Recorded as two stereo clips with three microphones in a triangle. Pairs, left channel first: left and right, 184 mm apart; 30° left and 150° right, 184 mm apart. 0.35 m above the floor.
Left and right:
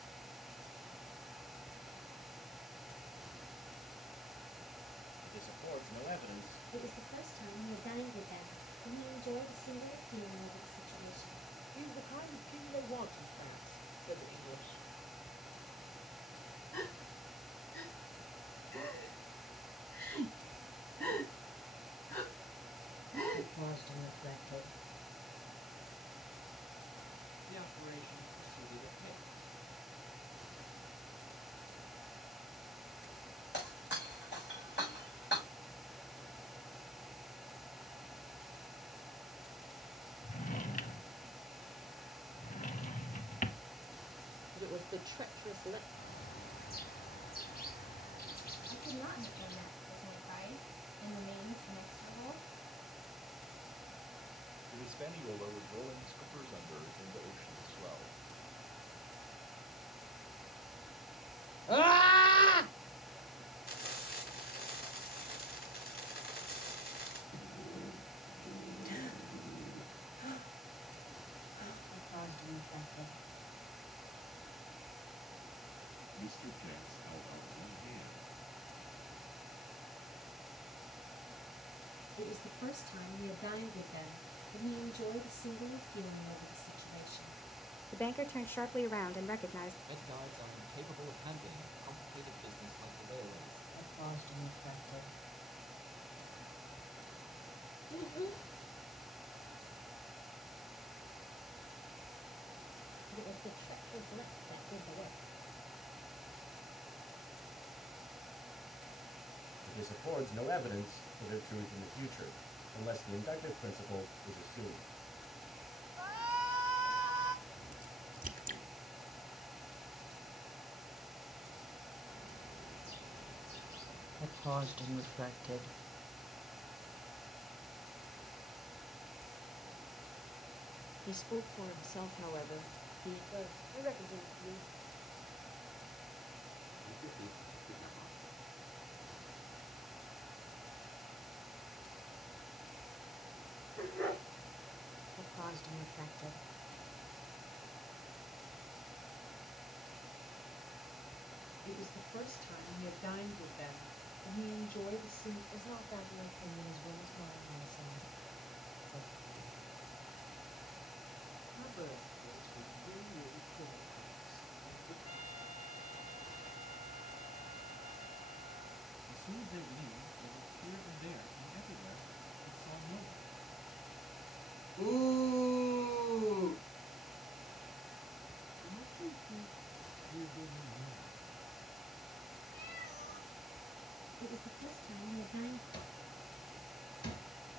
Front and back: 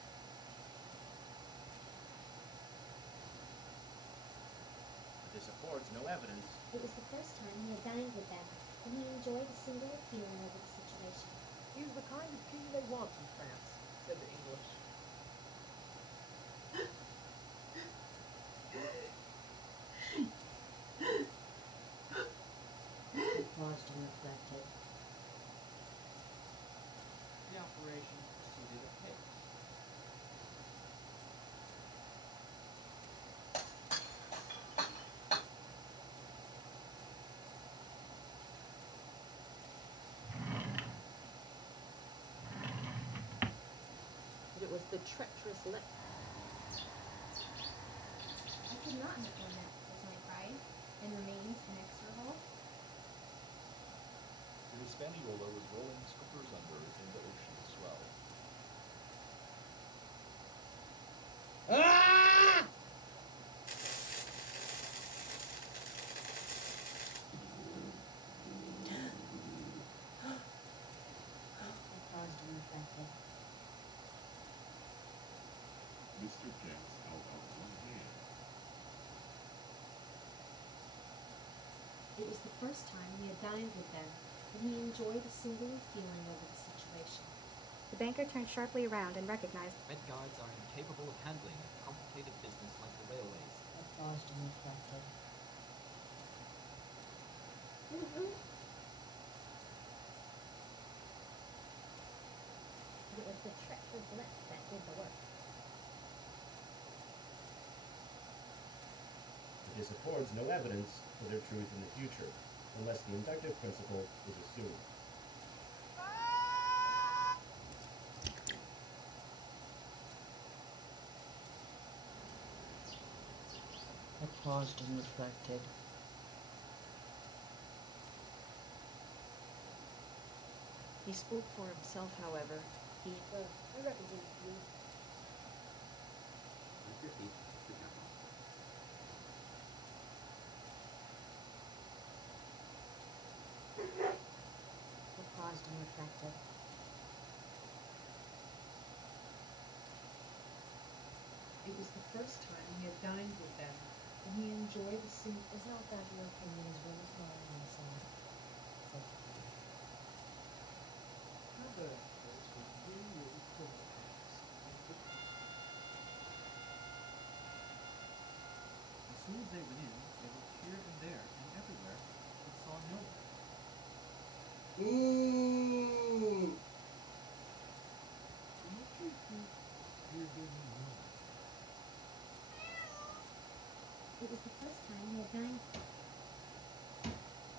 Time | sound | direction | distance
5.2 | a man speaking | 115° left | 1.6 m
6.7 | a woman speaking | 95° left | 7 m
11.8 | a woman speaking | 100° left | 1.8 m
16.7 | a gasp | 170° left | 3 m
23.3 | a woman speaking | 100° left | 5 m
27.5 | a man speaking | 100° left | 2.5 m
33.5 | breaking glass | 80° left | 5.5 m
40.2 | a drawer | 135° left | 0.9 m
44.5 | a woman speaking | 115° right | 0.9 m
45.9 | a bird | 110° left | 2.0 m
48.7 | a woman speaking | 145° left | 2.5 m
54.7 | a man speaking | 170° right | 1.4 m
61.7 | a scream | 35° left | 1.7 m
63.7 | frying | 65° left | 5 m
67.3 | a sliding door | 90° left | 4 m
68.8 | a gasp | 85° left | 1.9 m
71.9 | a woman speaking | 55° left | 1.8 m
76.2 | a man speaking | 105° left | 7 m
82.2 | a woman speaking | 95° left | 4 m
87.9 | a woman speaking | 150° left | 0.8 m
89.9 | a man speaking | 70° right | 1.2 m
93.8 | a woman speaking | 65° left | 2 m
97.9 | a child speaking | 80° left | 0.9 m
103.1 | a woman speaking | 140° left | 1.6 m
109.7 | a man speaking | 20° left | 1.5 m
116.0 | a shout | 25° right | 1.4 m
117.5 | a crack | 130° right | 1.2 m
122.0 | a bird | 145° left | 5.5 m
124.2 | a woman speaking | 170° right | 1.0 m
131.1 | a woman speaking | 105° left | 0.9 m
133.3 | a woman speaking | straight behind | 1.4 m
136.8 | a man speaking | 40° left | 4.5 m
143.8 | a dog barking | 170° left | 2 m
145.2 | a woman speaking | 175° left | 0.9 m
151.7 | a woman speaking | 60° left | 4.5 m
155.5 | a woman speaking | 35° left | 1.6 m
161.6 | a woman speaking | 65° left | 4 m
165.0 | a trumpet | 140° left | 5 m
169.1 | a man speaking | 135° left | 2.5 m
174.8 | a shout | 35° left | 3 m
178.6 | a man speaking | 25° left | 2.5 m
182.5 | a cat meowing | 110° left | 2.5 m
184.2 | a woman speaking | 110° left | 5.5 m
185.7 | an alarm clock | 155° left | 3 m